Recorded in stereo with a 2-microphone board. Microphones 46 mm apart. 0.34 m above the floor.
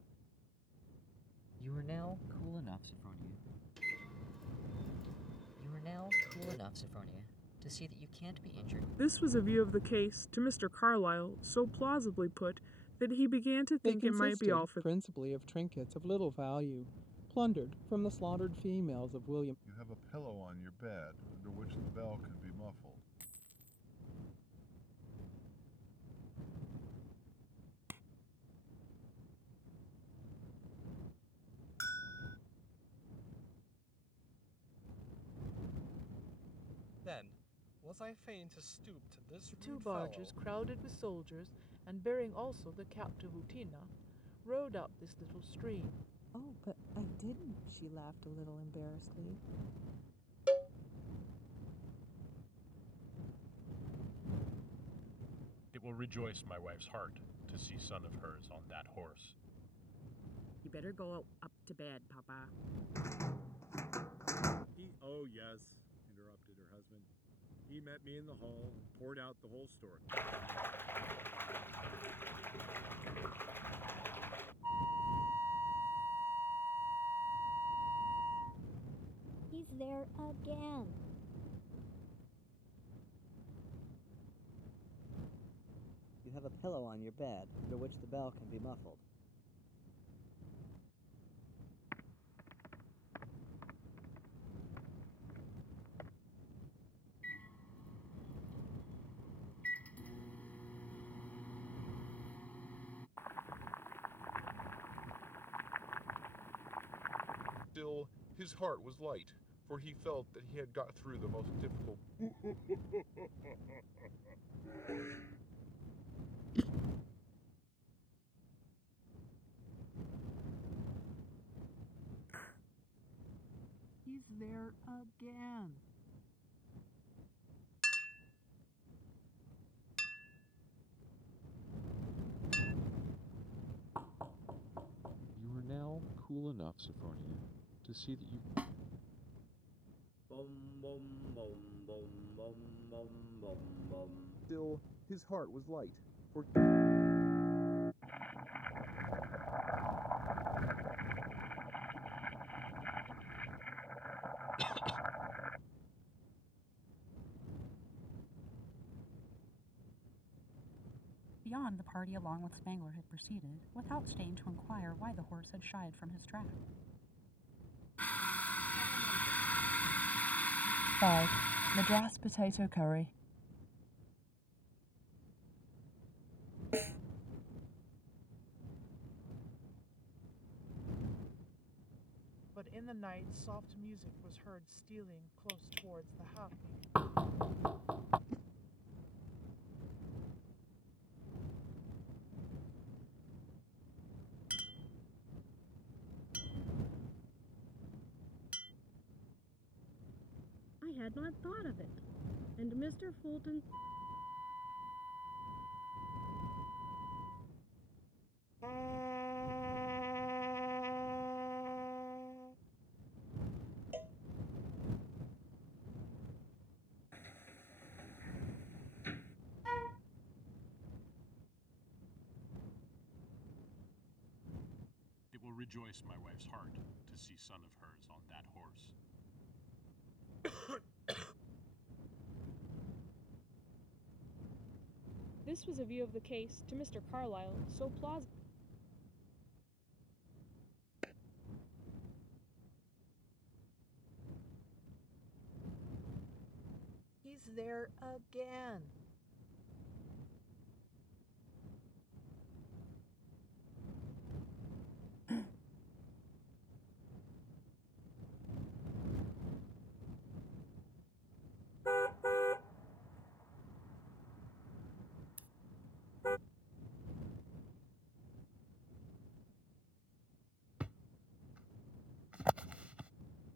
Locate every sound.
1.6 s a man speaking: 20° left (ahead or behind); by 3.5 s 45° left (ahead or behind)
3.8 s a microwave: 5° left (ahead or behind)
5.6 s a man speaking: 5° left (ahead or behind)
9.0 s a woman speaking: 60° left (ahead or behind)
13.8 s a woman speaking: 5° left (ahead or behind)
19.6 s a man speaking: 5° right (ahead or behind)
23.2 s a dropped coin: 40° right (ahead or behind)
27.9 s a clap: 60° right (ahead or behind)
31.8 s a bell: 75° left (ahead or behind)
37.0 s a man speaking: 20° right (ahead or behind)
39.5 s a woman speaking: 20° right (ahead or behind)
46.3 s a woman speaking: 75° left (ahead or behind)
50.5 s a cowbell: 25° right (ahead or behind)
55.7 s a man speaking: 35° right (ahead or behind)
60.6 s a woman speaking: 45° left (ahead or behind)
63.0 s a rattle: 75° left (ahead or behind)
64.8 s a man speaking: 55° right (ahead or behind)
70.1 s a splash: 50° left (ahead or behind)
74.6 s a flute: 75° right (ahead or behind)
79.5 s a woman speaking: 30° left (ahead or behind)
86.2 s a man speaking: 75° left (ahead or behind)
91.9 s typing on a keyboard: 70° left (ahead or behind)
97.2 s a microwave: 35° left (ahead or behind)
103.2 s boiling: 55° left (ahead or behind)
107.8 s a man speaking: 25° right (ahead or behind)
112.2 s laughter: 60° left (ahead or behind)
114.6 s dishes clattering: 75° left (ahead or behind)
116.5 s a whoosh: 10° left (ahead or behind)
122.3 s a hiss: 50° left (ahead or behind)
124.1 s a woman speaking: 35° left (ahead or behind)
127.8 s a clink: 15° left (ahead or behind)
133.9 s knocking: 50° right (ahead or behind)
135.4 s a man speaking: 30° right (ahead or behind)
138.6 s a snare drum: 30° right (ahead or behind)
140.3 s singing: 65° left (ahead or behind)
144.5 s a man speaking: 85° left
146.6 s a piano: 70° left (ahead or behind)
148.0 s boiling: 35° left (ahead or behind)
154.6 s a cough: 20° left (ahead or behind)
161.4 s a woman speaking: 40° left (ahead or behind)
168.0 s crushing: 40° left (ahead or behind)
171.0 s a woman speaking: 55° left (ahead or behind)
176.7 s a snare drum: 55° right (ahead or behind)
182.6 s a woman speaking: 25° right (ahead or behind)
185.5 s crushing: 30° right (ahead or behind)
186.9 s knocking: 35° right (ahead or behind)
188.3 s a whoosh: 20° right (ahead or behind)
194.5 s a clink: 35° right (ahead or behind)
200.8 s a woman speaking: 30° left (ahead or behind)
203.7 s a flute: 40° right (ahead or behind)
208.6 s a trumpet: 85° left
213.9 s a cowbell: 50° right (ahead or behind)
217.1 s a sliding door: 50° left (ahead or behind)
219.7 s a flute: 10° left (ahead or behind)
225.3 s a man speaking: 10° left (ahead or behind)
230.4 s a cough: 15° right (ahead or behind)
235.5 s a woman speaking: 25° right (ahead or behind)
241.0 s a clap: 20° right (ahead or behind)
247.2 s a woman speaking: 20° right (ahead or behind)
255.3 s a gasp: 60° left (ahead or behind)
261.9 s a car horn: 90° left
265.4 s scissors: 40° right (ahead or behind)
270.8 s a thud: 30° right (ahead or behind)